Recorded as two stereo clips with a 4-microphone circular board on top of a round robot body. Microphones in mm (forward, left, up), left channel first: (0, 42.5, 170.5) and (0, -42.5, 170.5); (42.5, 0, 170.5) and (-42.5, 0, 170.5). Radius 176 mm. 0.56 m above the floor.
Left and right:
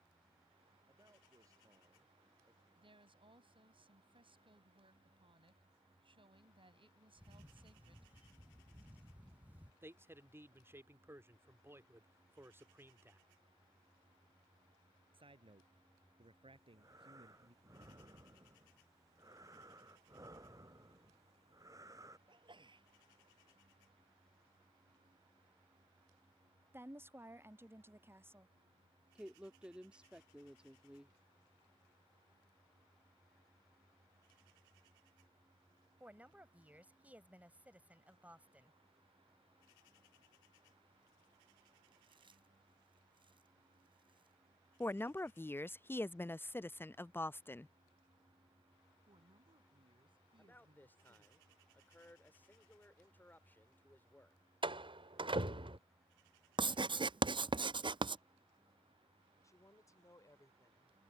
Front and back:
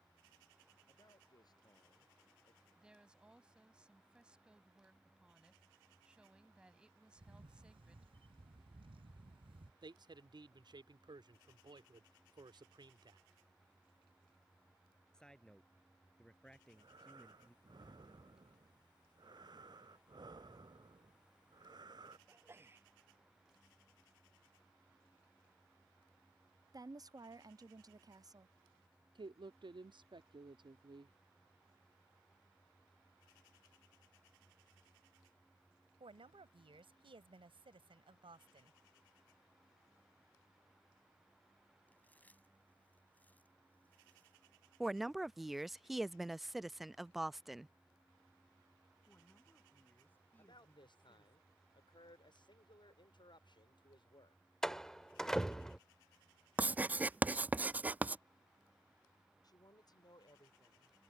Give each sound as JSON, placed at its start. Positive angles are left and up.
{"t": 0.9, "sound": "a man speaking", "azimuth_deg": -40}
{"t": 2.8, "sound": "a woman speaking", "azimuth_deg": -100}
{"t": 7.2, "sound": "a camera shutter", "azimuth_deg": -160}
{"t": 9.8, "sound": "a man speaking", "azimuth_deg": -150}
{"t": 15.1, "sound": "a man speaking", "azimuth_deg": -80}
{"t": 16.6, "sound": "breathing", "azimuth_deg": -140}
{"t": 22.3, "sound": "a sneeze", "azimuth_deg": -115}
{"t": 26.7, "sound": "a woman speaking", "azimuth_deg": -145}
{"t": 29.1, "sound": "a woman speaking", "azimuth_deg": -170}
{"t": 36.0, "sound": "a woman speaking", "azimuth_deg": -165}
{"t": 41.9, "sound": "chewing", "azimuth_deg": -70}
{"t": 44.8, "sound": "a woman speaking", "azimuth_deg": 95}
{"t": 49.1, "sound": "a woman speaking", "azimuth_deg": -70}
{"t": 50.4, "sound": "a man speaking", "azimuth_deg": 25}
{"t": 54.6, "sound": "a door slam", "azimuth_deg": -85}
{"t": 56.6, "sound": "writing", "azimuth_deg": -110}
{"t": 59.4, "sound": "a woman speaking", "azimuth_deg": 40}